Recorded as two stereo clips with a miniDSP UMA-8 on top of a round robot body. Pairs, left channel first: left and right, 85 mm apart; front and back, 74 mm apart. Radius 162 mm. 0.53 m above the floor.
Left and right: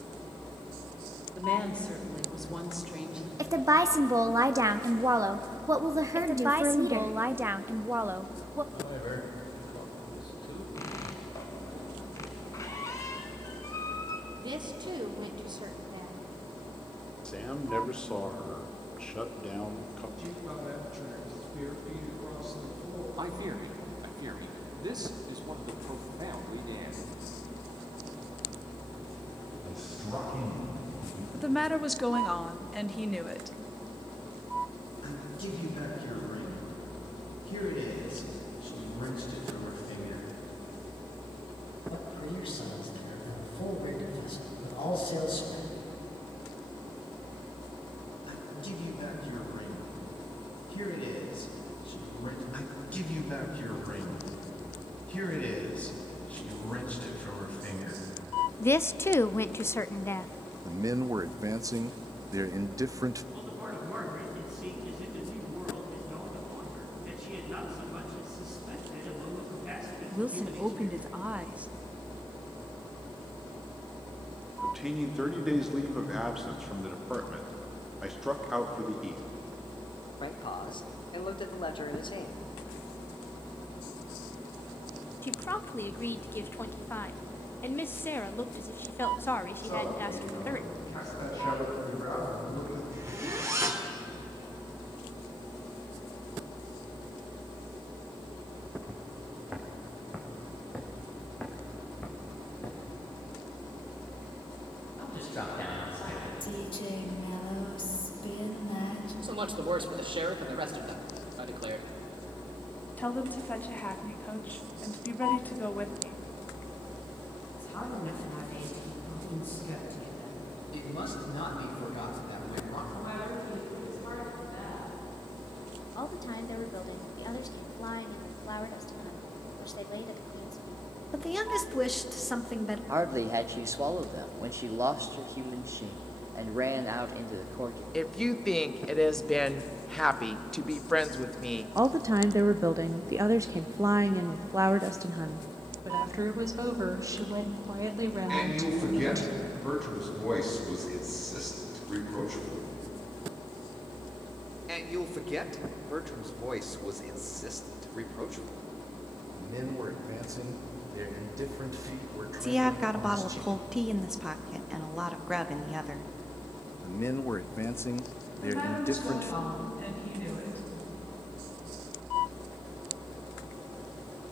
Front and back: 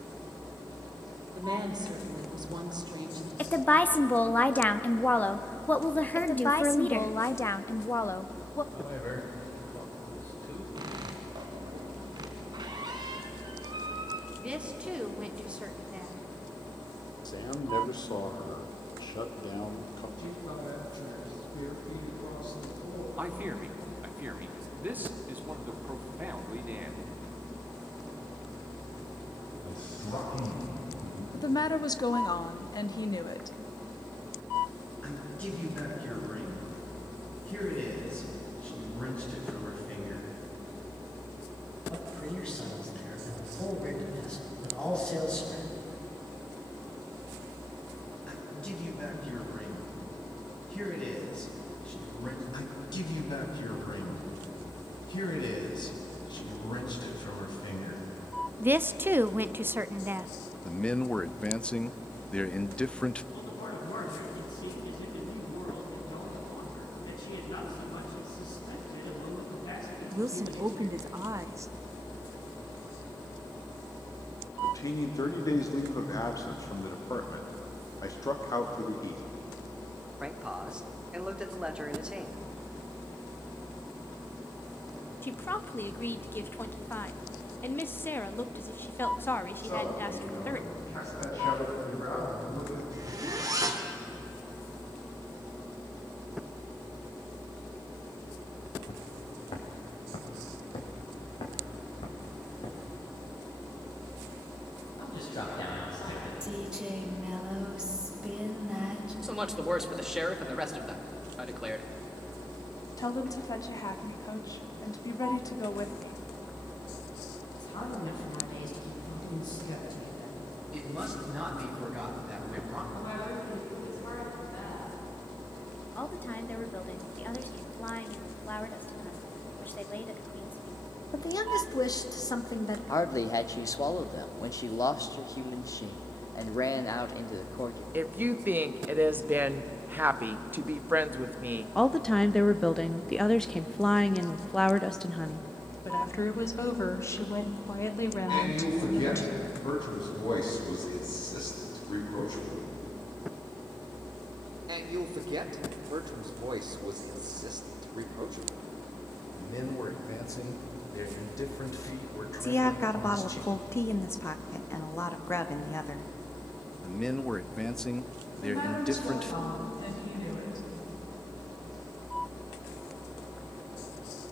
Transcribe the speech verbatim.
The man certainly was one strange. If the bison bull lie down and wallow, what will the herd if the do for a leader? Bull lie down and wallow. What? However, this too went to certain men. Sam never saw her shut down. I fear me. I fear me. This is one of the profoundly damned. The matter was going on, and he knew it. I'll give you back your ring. Here it is. She rinsed it through her finger. What prettier sights there than a full rigged vessel with all sails spread? I'll give you back your ring. Here it is. She rinsed. I'll give you back your ring. Here it is. She wrenched it from her finger. This too went to certain death. The men were advancing their indifferent. Well, the part of Margaret, it seemed as if the new world had dawned upon her, that she had not so much as suspected a little capacity. Wilson opened his eyes. Obtaining thirty days leave of absence from the department, I struck out for the east. Frank paused and looked at the ledger in his hand. She promptly agreed to give twenty-five, and Miss Sarah looked as if she felt sorry she hadn't asked for thirty. I'll just drop down outside. D J Mello, spin that. So much the worse for the sheriff and the rest of them, I declared. Tell them to fetch a hackney coach and to be ready to go with me. It's hard enough in our days to keep moving together. It must not be forgotten that when Rockefeller is hard for that. All the time they were building, the others came flying in with flower dust in them, which they laid at the queen's feet. But the youngest wished something better. Hardly had she swallowed them when she lost her human shape and ran out into the courtyard. If you think it has been happy to be friends with me. All the time they were building, the others came flying in with flower dust and honey. But after it was over, she went quietly round. And you forget, Bertram's voice was insistent, reproachful. And you'll forget, Bertram's voice was insistent, reproachful. Men were advancing, their indifferent feet were... See, I've got a bottle of cold pea in this pocket and a lot of grub in the other. The men were advancing, their indifferent feet...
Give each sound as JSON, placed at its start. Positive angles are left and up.
{"t": 1.4, "sound": "a woman speaking", "azimuth_deg": 160, "distance_m": 3.0}
{"t": 3.4, "sound": "a woman speaking", "azimuth_deg": -60, "distance_m": 1.1}
{"t": 6.2, "sound": "a woman speaking", "azimuth_deg": -35, "distance_m": 0.8}
{"t": 8.7, "sound": "a man speaking", "azimuth_deg": 60, "distance_m": 4.0}
{"t": 10.8, "sound": "a squeak", "azimuth_deg": 145, "distance_m": 0.7}
{"t": 14.4, "sound": "a woman speaking", "azimuth_deg": -105, "distance_m": 2.5}
{"t": 17.2, "sound": "a man speaking", "azimuth_deg": 10, "distance_m": 1.7}
{"t": 20.2, "sound": "a woman speaking", "azimuth_deg": -5, "distance_m": 6.5}
{"t": 23.2, "sound": "a man speaking", "azimuth_deg": -120, "distance_m": 2.5}
{"t": 29.6, "sound": "a man speaking", "azimuth_deg": 0, "distance_m": 4.5}
{"t": 31.3, "sound": "a woman speaking", "azimuth_deg": 0, "distance_m": 1.0}
{"t": 35.0, "sound": "a man speaking", "azimuth_deg": 75, "distance_m": 8.5}
{"t": 41.9, "sound": "a man speaking", "azimuth_deg": 75, "distance_m": 5.5}
{"t": 48.3, "sound": "a man speaking", "azimuth_deg": 75, "distance_m": 5.0}
{"t": 52.5, "sound": "a man speaking", "azimuth_deg": 15, "distance_m": 4.5}
{"t": 58.6, "sound": "a woman speaking", "azimuth_deg": 135, "distance_m": 0.8}
{"t": 60.6, "sound": "a man speaking", "azimuth_deg": -70, "distance_m": 0.8}
{"t": 63.3, "sound": "a man speaking", "azimuth_deg": -10, "distance_m": 7.0}
{"t": 70.1, "sound": "a woman speaking", "azimuth_deg": -160, "distance_m": 1.0}
{"t": 74.6, "sound": "a man speaking", "azimuth_deg": -5, "distance_m": 1.9}
{"t": 80.2, "sound": "a man speaking", "azimuth_deg": 105, "distance_m": 1.7}
{"t": 85.2, "sound": "a woman speaking", "azimuth_deg": 40, "distance_m": 1.2}
{"t": 89.6, "sound": "a man speaking", "azimuth_deg": 45, "distance_m": 7.5}
{"t": 92.9, "sound": "a zipper", "azimuth_deg": -145, "distance_m": 2.0}
{"t": 98.7, "sound": "footsteps", "azimuth_deg": -20, "distance_m": 2.5}
{"t": 105.0, "sound": "a man speaking", "azimuth_deg": 25, "distance_m": 4.0}
{"t": 106.4, "sound": "a woman speaking", "azimuth_deg": 100, "distance_m": 5.0}
{"t": 109.2, "sound": "a man speaking", "azimuth_deg": -95, "distance_m": 2.5}
{"t": 113.0, "sound": "a woman speaking", "azimuth_deg": 20, "distance_m": 1.8}
{"t": 117.5, "sound": "a woman speaking", "azimuth_deg": 25, "distance_m": 5.5}
{"t": 120.7, "sound": "a man speaking", "azimuth_deg": 100, "distance_m": 5.5}
{"t": 122.9, "sound": "a woman speaking", "azimuth_deg": 45, "distance_m": 7.5}
{"t": 126.0, "sound": "a woman speaking", "azimuth_deg": 60, "distance_m": 1.5}
{"t": 131.1, "sound": "a woman speaking", "azimuth_deg": 0, "distance_m": 1.5}
{"t": 132.9, "sound": "a man speaking", "azimuth_deg": -35, "distance_m": 1.2}
{"t": 137.9, "sound": "a woman speaking", "azimuth_deg": 170, "distance_m": 1.1}
{"t": 141.8, "sound": "a woman speaking", "azimuth_deg": -75, "distance_m": 0.8}
{"t": 145.8, "sound": "a woman speaking", "azimuth_deg": -45, "distance_m": 1.8}
{"t": 148.3, "sound": "a man speaking", "azimuth_deg": 0, "distance_m": 7.0}
{"t": 154.7, "sound": "a man speaking", "azimuth_deg": -175, "distance_m": 1.9}
{"t": 159.3, "sound": "a man speaking", "azimuth_deg": -40, "distance_m": 2.5}
{"t": 162.4, "sound": "a woman speaking", "azimuth_deg": -10, "distance_m": 1.2}
{"t": 166.8, "sound": "a man speaking", "azimuth_deg": 75, "distance_m": 0.8}
{"t": 168.3, "sound": "a woman speaking", "azimuth_deg": 20, "distance_m": 5.5}